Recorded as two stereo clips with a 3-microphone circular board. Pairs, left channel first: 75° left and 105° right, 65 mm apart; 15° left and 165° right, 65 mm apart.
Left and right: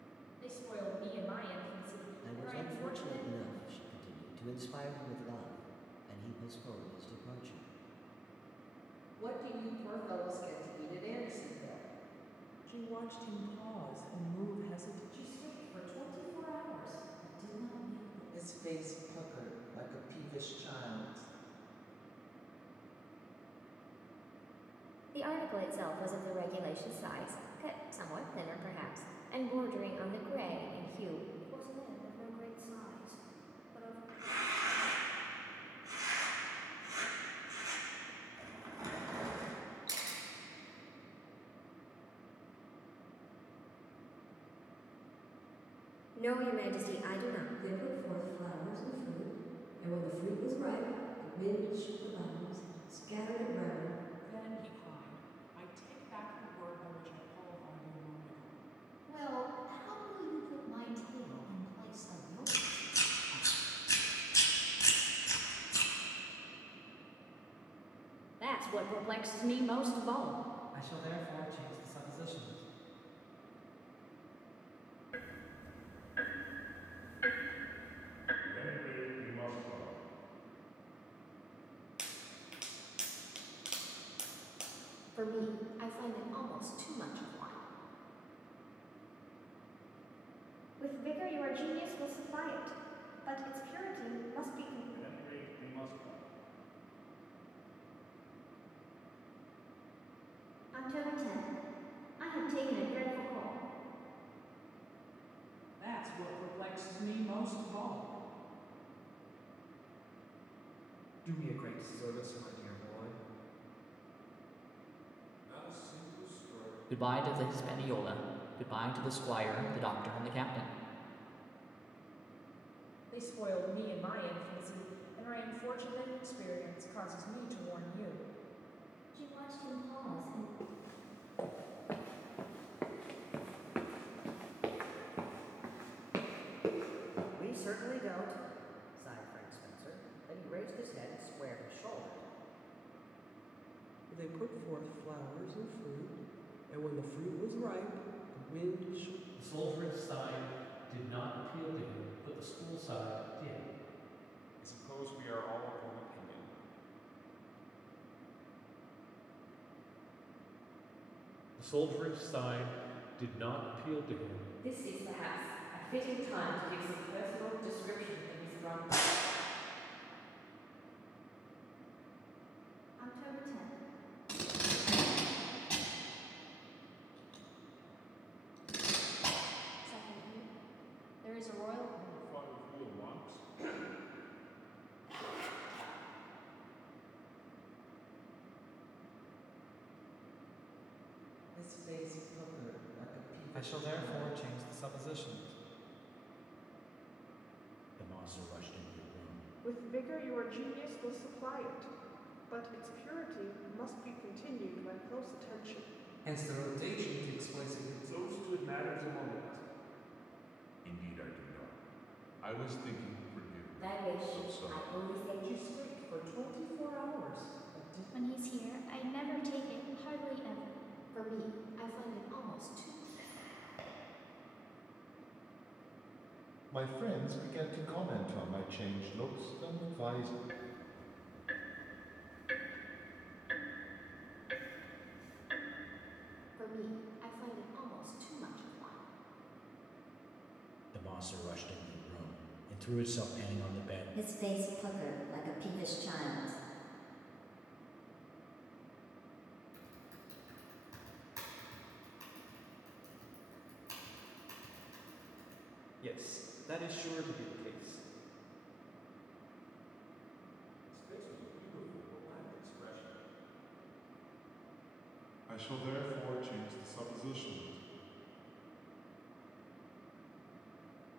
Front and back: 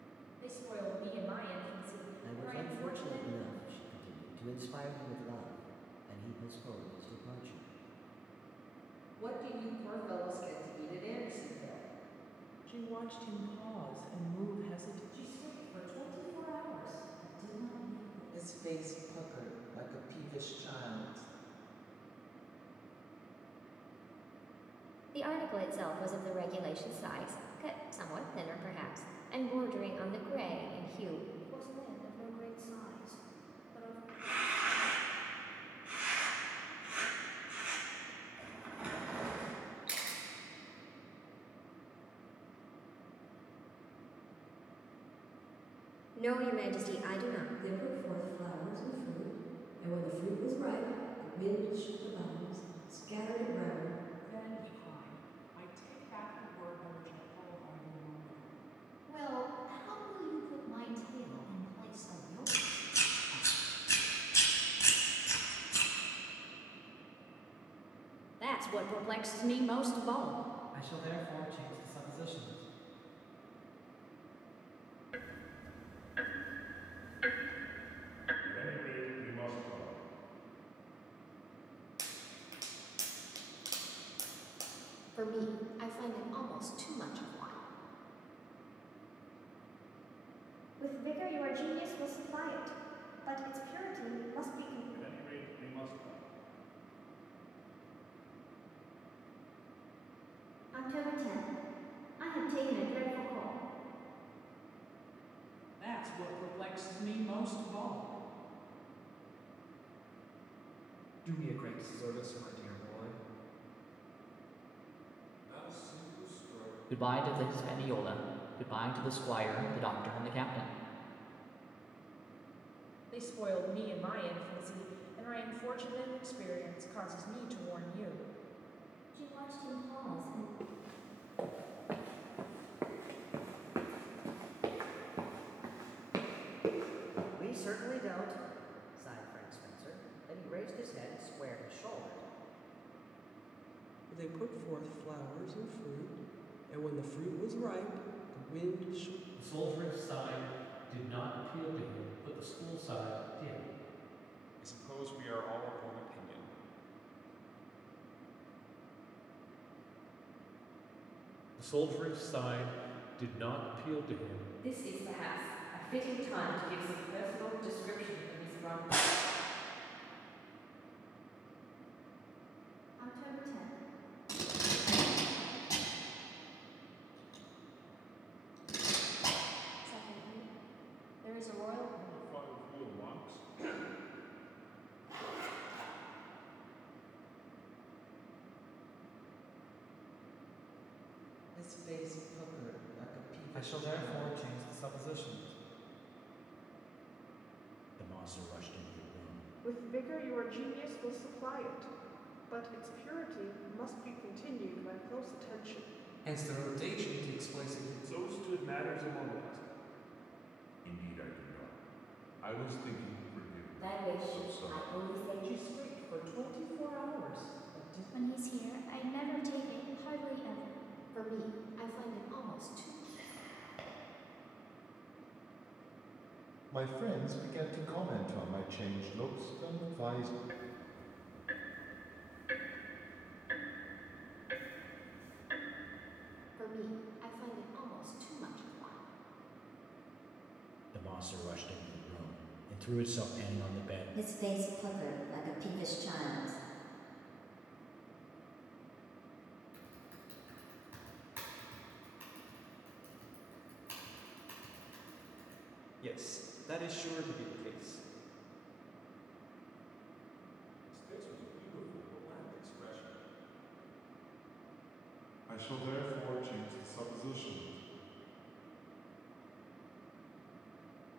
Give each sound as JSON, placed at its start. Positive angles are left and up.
{"t": 0.4, "sound": "a woman speaking", "azimuth_deg": 150, "distance_m": 2.5}
{"t": 2.2, "sound": "a man speaking", "azimuth_deg": 160, "distance_m": 1.4}
{"t": 9.2, "sound": "a woman speaking", "azimuth_deg": -100, "distance_m": 3.0}
{"t": 12.7, "sound": "a woman speaking", "azimuth_deg": 70, "distance_m": 1.2}
{"t": 15.1, "sound": "a woman speaking", "azimuth_deg": -160, "distance_m": 2.5}
{"t": 18.3, "sound": "a woman speaking", "azimuth_deg": -135, "distance_m": 1.9}
{"t": 25.1, "sound": "a woman speaking", "azimuth_deg": -95, "distance_m": 1.0}
{"t": 31.4, "sound": "a woman speaking", "azimuth_deg": -50, "distance_m": 1.9}
{"t": 34.1, "sound": "tearing paper", "azimuth_deg": -95, "distance_m": 1.7}
{"t": 39.9, "sound": "a camera shutter", "azimuth_deg": -95, "distance_m": 1.6}
{"t": 46.2, "sound": "a woman speaking", "azimuth_deg": 80, "distance_m": 0.9}
{"t": 47.6, "sound": "a woman speaking", "azimuth_deg": -130, "distance_m": 4.0}
{"t": 54.2, "sound": "a woman speaking", "azimuth_deg": -15, "distance_m": 3.0}
{"t": 59.1, "sound": "a woman speaking", "azimuth_deg": -125, "distance_m": 3.0}
{"t": 62.5, "sound": "chewing", "azimuth_deg": 50, "distance_m": 1.3}
{"t": 68.4, "sound": "a woman speaking", "azimuth_deg": -60, "distance_m": 0.9}
{"t": 70.7, "sound": "a man speaking", "azimuth_deg": -110, "distance_m": 3.0}
{"t": 75.1, "sound": "ticking", "azimuth_deg": 115, "distance_m": 0.9}
{"t": 78.5, "sound": "a man speaking", "azimuth_deg": -65, "distance_m": 3.5}
{"t": 82.0, "sound": "a pop", "azimuth_deg": 175, "distance_m": 1.2}
{"t": 85.2, "sound": "a woman speaking", "azimuth_deg": -70, "distance_m": 1.1}
{"t": 90.8, "sound": "a woman speaking", "azimuth_deg": -165, "distance_m": 1.9}
{"t": 94.9, "sound": "a man speaking", "azimuth_deg": 115, "distance_m": 1.9}
{"t": 100.7, "sound": "a woman speaking", "azimuth_deg": -155, "distance_m": 1.5}
{"t": 105.8, "sound": "a woman speaking", "azimuth_deg": -75, "distance_m": 2.5}
{"t": 111.2, "sound": "a man speaking", "azimuth_deg": 55, "distance_m": 1.3}
{"t": 115.5, "sound": "a man speaking", "azimuth_deg": -150, "distance_m": 4.0}
{"t": 116.9, "sound": "a man speaking", "azimuth_deg": -10, "distance_m": 0.9}
{"t": 123.1, "sound": "a woman speaking", "azimuth_deg": 90, "distance_m": 1.2}
{"t": 129.1, "sound": "a woman speaking", "azimuth_deg": -115, "distance_m": 3.5}
{"t": 130.6, "sound": "footsteps", "azimuth_deg": 120, "distance_m": 2.0}
{"t": 137.4, "sound": "a man speaking", "azimuth_deg": -110, "distance_m": 0.9}
{"t": 144.1, "sound": "a woman speaking", "azimuth_deg": -65, "distance_m": 1.0}
{"t": 149.4, "sound": "a man speaking", "azimuth_deg": -110, "distance_m": 3.5}
{"t": 154.6, "sound": "a man speaking", "azimuth_deg": 110, "distance_m": 1.2}
{"t": 161.6, "sound": "a man speaking", "azimuth_deg": -70, "distance_m": 1.1}
{"t": 164.6, "sound": "a woman speaking", "azimuth_deg": -80, "distance_m": 1.8}
{"t": 168.9, "sound": "a crack", "azimuth_deg": 75, "distance_m": 1.8}
{"t": 173.0, "sound": "a woman speaking", "azimuth_deg": -165, "distance_m": 3.5}
{"t": 174.3, "sound": "tape being pulled", "azimuth_deg": 0, "distance_m": 1.7}
{"t": 179.8, "sound": "a woman speaking", "azimuth_deg": 180, "distance_m": 1.6}
{"t": 182.0, "sound": "a man speaking", "azimuth_deg": 65, "distance_m": 1.2}
{"t": 183.6, "sound": "a cough", "azimuth_deg": -125, "distance_m": 2.5}
{"t": 185.1, "sound": "a zipper", "azimuth_deg": 165, "distance_m": 2.5}
{"t": 191.6, "sound": "a woman speaking", "azimuth_deg": -80, "distance_m": 1.3}
{"t": 193.5, "sound": "a man speaking", "azimuth_deg": -10, "distance_m": 1.3}
{"t": 198.0, "sound": "a man speaking", "azimuth_deg": -100, "distance_m": 0.8}
{"t": 199.6, "sound": "a woman speaking", "azimuth_deg": 45, "distance_m": 0.8}
{"t": 206.2, "sound": "a man speaking", "azimuth_deg": -75, "distance_m": 2.0}
{"t": 208.0, "sound": "a man speaking", "azimuth_deg": -85, "distance_m": 2.0}
{"t": 210.8, "sound": "a man speaking", "azimuth_deg": -5, "distance_m": 1.3}
{"t": 213.8, "sound": "a woman speaking", "azimuth_deg": -160, "distance_m": 3.5}
{"t": 215.4, "sound": "a woman speaking", "azimuth_deg": -115, "distance_m": 1.0}
{"t": 218.1, "sound": "a woman speaking", "azimuth_deg": 10, "distance_m": 1.3}
{"t": 221.1, "sound": "a woman speaking", "azimuth_deg": 40, "distance_m": 1.1}
{"t": 223.0, "sound": "whispering", "azimuth_deg": -95, "distance_m": 1.6}
{"t": 226.7, "sound": "a man speaking", "azimuth_deg": -150, "distance_m": 1.5}
{"t": 230.5, "sound": "ticking", "azimuth_deg": -175, "distance_m": 0.8}
{"t": 236.6, "sound": "a woman speaking", "azimuth_deg": -125, "distance_m": 0.9}
{"t": 240.9, "sound": "a man speaking", "azimuth_deg": 145, "distance_m": 1.1}
{"t": 244.2, "sound": "a woman speaking", "azimuth_deg": -165, "distance_m": 2.5}
{"t": 249.7, "sound": "typing on a keyboard", "azimuth_deg": -110, "distance_m": 2.5}
{"t": 256.0, "sound": "a man speaking", "azimuth_deg": -95, "distance_m": 1.2}
{"t": 260.9, "sound": "a man speaking", "azimuth_deg": -80, "distance_m": 4.0}
{"t": 265.5, "sound": "a man speaking", "azimuth_deg": -25, "distance_m": 2.0}